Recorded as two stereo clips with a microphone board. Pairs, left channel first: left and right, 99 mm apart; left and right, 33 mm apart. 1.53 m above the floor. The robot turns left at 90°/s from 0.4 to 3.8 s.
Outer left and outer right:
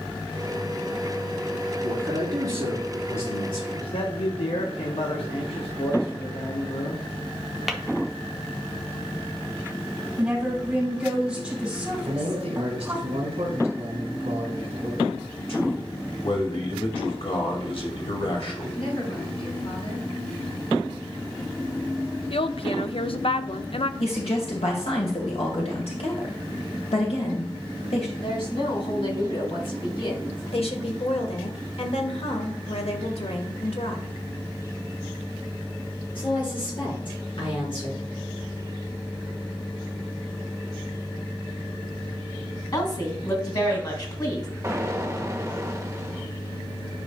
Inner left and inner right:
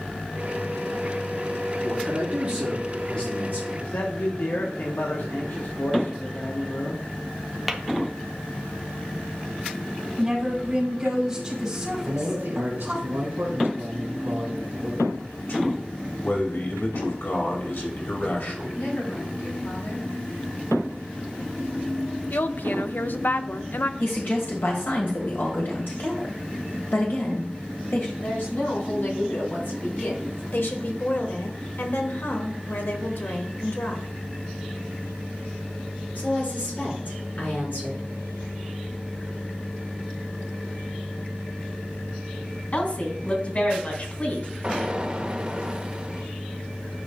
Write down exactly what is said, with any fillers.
What can I do, sir? Was the answer. Is that you, dear? Came Mother's anxious voice in the dining room. Never grin goes to the surface. Whether the image of God is an irrational. Never mind, dear Father. The old piano here is a bad one, and I... He suggested by signs that we all go down together. But again, they should... There's no holding Udo once it begins. They should be boiling, and then hung where they will drain and dry. So I suspect, I answered. Elsie looked very much pleased.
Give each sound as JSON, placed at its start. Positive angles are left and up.
{"t": 1.8, "sound": "a man speaking", "azimuth_deg": -90, "distance_m": 4.0}
{"t": 3.8, "sound": "a man speaking", "side_deg": 65, "distance_m": 1.1}
{"t": 7.7, "sound": "tapping", "side_deg": -5, "distance_m": 0.8}
{"t": 10.2, "sound": "a woman speaking", "side_deg": -10, "distance_m": 4.0}
{"t": 12.1, "sound": "a man speaking", "side_deg": -80, "distance_m": 1.8}
{"t": 15.5, "sound": "a man speaking", "side_deg": 65, "distance_m": 2.5}
{"t": 18.8, "sound": "a woman speaking", "side_deg": 80, "distance_m": 4.0}
{"t": 22.3, "sound": "a woman speaking", "side_deg": 65, "distance_m": 0.5}
{"t": 24.0, "sound": "a woman speaking", "side_deg": 85, "distance_m": 1.6}
{"t": 28.2, "sound": "a woman speaking", "side_deg": 65, "distance_m": 4.0}
{"t": 30.5, "sound": "a woman speaking", "side_deg": 75, "distance_m": 1.5}
{"t": 36.1, "sound": "a woman speaking", "side_deg": 60, "distance_m": 4.5}
{"t": 42.7, "sound": "a woman speaking", "side_deg": 45, "distance_m": 2.5}
{"t": 44.6, "sound": "an explosion", "side_deg": -30, "distance_m": 0.9}